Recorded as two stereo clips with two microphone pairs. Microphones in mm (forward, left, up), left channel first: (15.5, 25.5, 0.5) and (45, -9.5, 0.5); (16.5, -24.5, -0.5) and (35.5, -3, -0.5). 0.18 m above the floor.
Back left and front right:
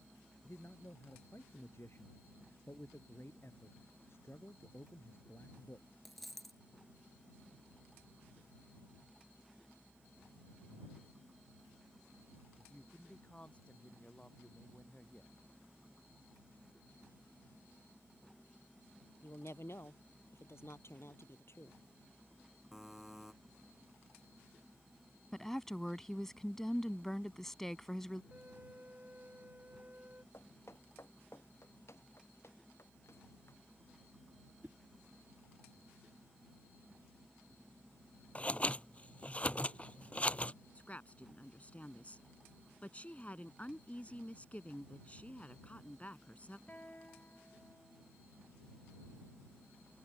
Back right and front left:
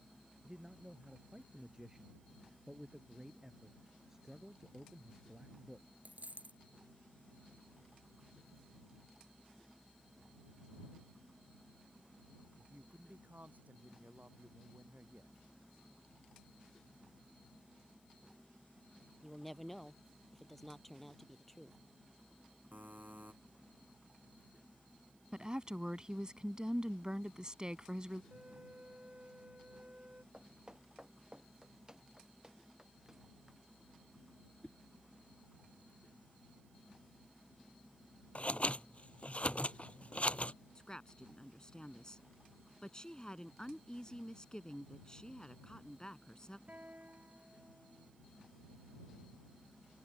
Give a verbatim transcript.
He did not know how to fight the magician, but with a great effort, struggled to open his black book. If you can be constant in your love, you may win her yet. You will never know if it does not turn out to be the truth. But afterward, he was condemned and burned at the stake for his religion. Scraps didn't understand this, but she had an uneasy misgiving that she had a cotton back herself.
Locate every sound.
0.4 s a man speaking: 120° left
6.0 s a dropped coin: 45° left
12.6 s a woman speaking: 70° left
19.2 s a woman speaking: 145° left
22.7 s a buzzer: 35° left
25.3 s a woman speaking: 55° left
28.3 s a violin: 5° left
30.3 s footsteps: 115° left; by 33.6 s 125° left
34.6 s a whoosh: 90° right
38.4 s scissors: 170° right
40.8 s a woman speaking: 175° left
46.7 s a guitar: 80° left